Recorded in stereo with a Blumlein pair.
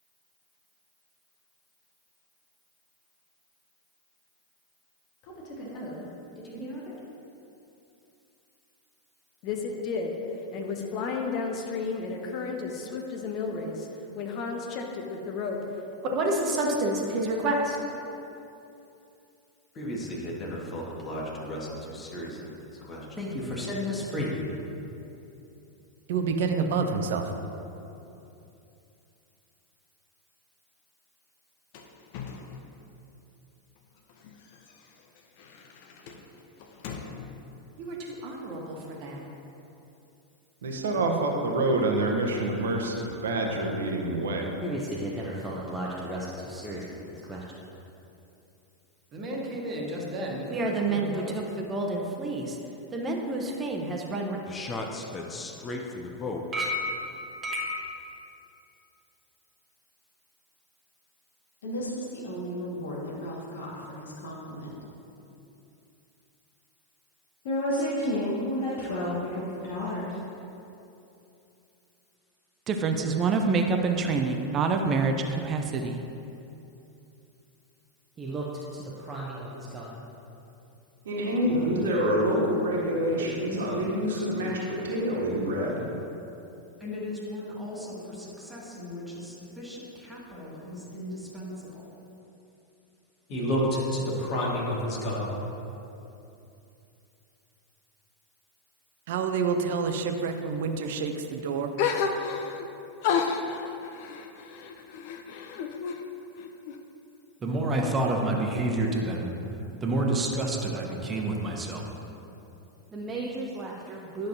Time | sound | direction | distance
5.2 | a woman speaking | 40° left | 1.6 m
9.4 | a woman speaking | 40° left | 1.0 m
16.0 | a woman speaking | 40° right | 1.2 m
19.8 | a man speaking | 30° left | 1.8 m
23.2 | a man speaking | straight ahead | 1.8 m
26.1 | a man speaking | 55° right | 0.6 m
31.7 | a rattle | 45° left | 0.7 m
37.8 | a woman speaking | 45° right | 1.3 m
40.6 | a man speaking | 60° right | 0.9 m
44.6 | a man speaking | 5° right | 0.9 m
49.1 | a man speaking | 30° right | 1.4 m
50.5 | a woman speaking | 20° right | 1.0 m
54.5 | a man speaking | 20° left | 0.6 m
56.5 | a clink | 20° right | 1.1 m
61.6 | a woman speaking | 65° left | 1.8 m
67.5 | a woman speaking | 55° left | 1.4 m
72.7 | a woman speaking | 30° right | 0.5 m
78.2 | a man speaking | 20° right | 0.8 m
81.0 | a woman speaking | 60° right | 1.5 m
86.8 | a woman speaking | 10° right | 2.5 m
93.3 | a man speaking | 45° left | 2 m
99.1 | a man speaking | 55° right | 0.6 m
101.8 | a gasp | 45° left | 0.5 m
107.4 | a man speaking | 25° right | 1.1 m
112.9 | a woman speaking | 20° right | 0.7 m